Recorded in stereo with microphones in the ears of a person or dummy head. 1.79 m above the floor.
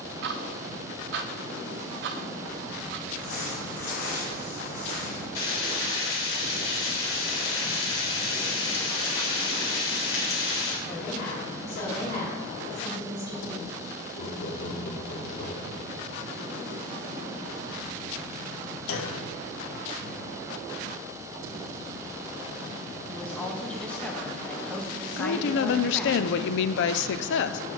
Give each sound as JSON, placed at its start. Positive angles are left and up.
{"t": 0.2, "sound": "ticking", "side_deg": -60, "distance_m": 0.7}
{"t": 3.1, "sound": "crumpling", "side_deg": 60, "distance_m": 4.0}
{"t": 5.3, "sound": "frying", "side_deg": 70, "distance_m": 3.5}
{"t": 10.8, "sound": "a woman speaking", "side_deg": 60, "distance_m": 4.0}
{"t": 14.2, "sound": "laughter", "side_deg": 45, "distance_m": 4.5}
{"t": 18.9, "sound": "a clunk", "side_deg": 85, "distance_m": 1.2}
{"t": 23.1, "sound": "a woman speaking", "side_deg": 10, "distance_m": 1.0}
{"t": 25.2, "sound": "a woman speaking", "side_deg": 70, "distance_m": 0.6}